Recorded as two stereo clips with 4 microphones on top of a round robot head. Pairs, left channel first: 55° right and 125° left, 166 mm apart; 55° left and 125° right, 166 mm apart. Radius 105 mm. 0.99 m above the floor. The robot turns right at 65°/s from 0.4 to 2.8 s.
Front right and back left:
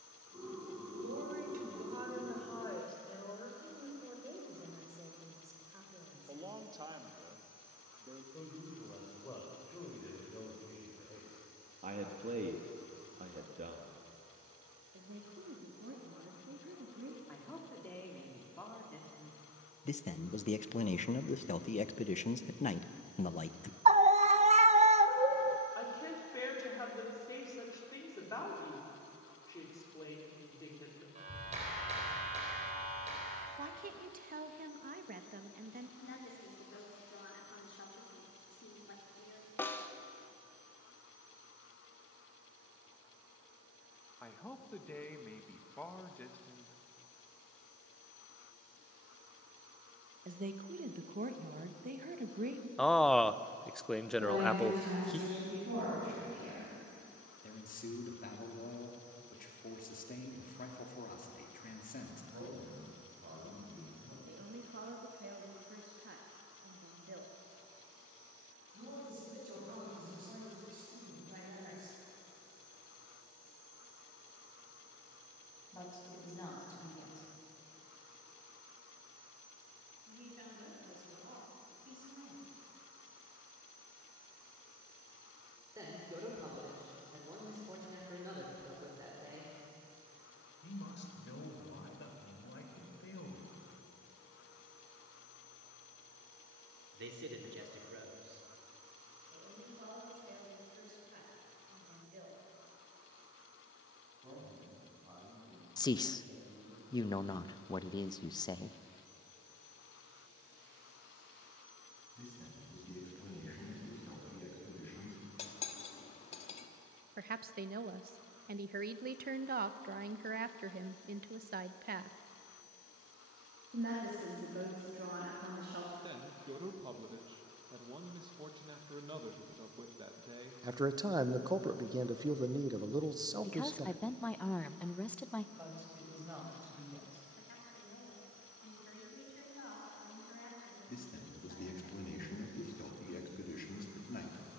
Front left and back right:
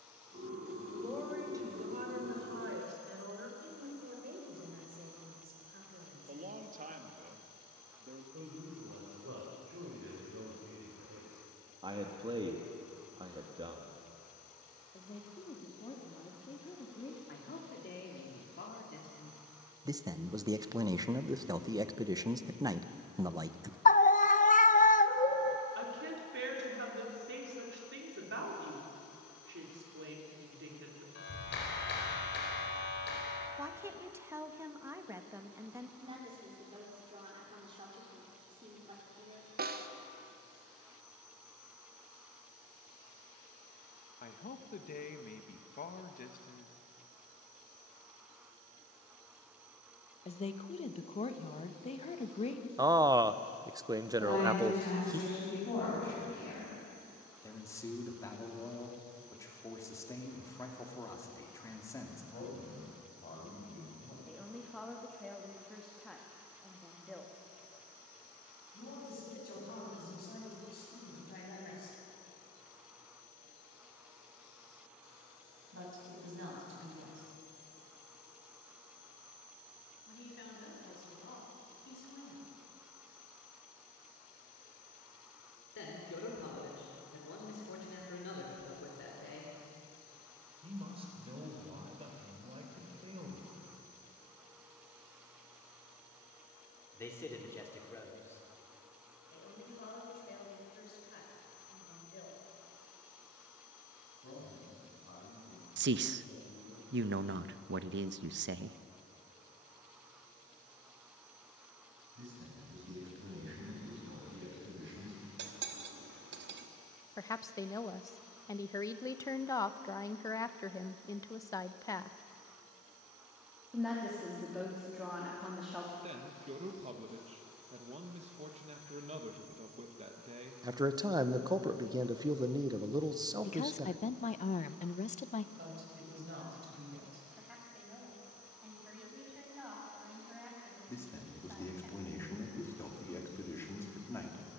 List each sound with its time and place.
0.8 s a woman speaking: 120° left, 4 m; by 3.5 s 115° right, 4 m
3.6 s a woman speaking: 160° right, 3.5 m
6.3 s a man speaking: 165° right, 1.6 m
8.3 s a man speaking: 130° right, 3.5 m
11.8 s a man speaking: 170° left, 1.4 m
14.9 s a woman speaking: 115° left, 2 m
17.3 s a man speaking: 25° left, 2.5 m
19.9 s a man speaking: 65° right, 0.9 m
23.9 s a scream: 85° left, 0.8 m
25.8 s a woman speaking: 125° right, 3.5 m
31.1 s a clap: 75° left, 5 m
33.6 s a woman speaking: 160° left, 1.4 m
36.0 s a woman speaking: 65° right, 3 m
39.6 s a snare drum: 130° right, 1.3 m
44.2 s a man speaking: 25° left, 1.5 m
50.2 s a woman speaking: 100° left, 1.5 m
52.8 s a man speaking: 135° right, 0.6 m
54.2 s a woman speaking: 110° left, 9 m
57.4 s a man speaking: 20° right, 3 m
62.3 s a man speaking: 100° left, 6.5 m
64.3 s a woman speaking: 140° left, 1.7 m
68.7 s a man speaking: 85° left, 9 m
75.7 s a woman speaking: 125° right, 7.5 m
80.1 s a woman speaking: 80° left, 6.5 m
85.8 s a man speaking: 55° left, 3 m
90.6 s a man speaking: 65° right, 3.5 m
96.9 s a man speaking: 130° left, 3 m
99.3 s a woman speaking: 85° left, 4.5 m
104.2 s a man speaking: 60° left, 8.5 m
105.8 s a man speaking: 120° right, 0.7 m
112.2 s a man speaking: 130° right, 7.5 m
115.4 s cutlery clinking: 105° right, 1.4 m
117.2 s a woman speaking: 120° left, 0.9 m
123.7 s a woman speaking: 145° left, 2.5 m
126.0 s a man speaking: 175° right, 1.2 m
130.6 s a man speaking: straight behind, 1.0 m
133.4 s a woman speaking: 25° left, 0.8 m
135.6 s a woman speaking: 155° right, 5 m
137.4 s a woman speaking: 40° right, 7 m
140.9 s a man speaking: 20° right, 2.5 m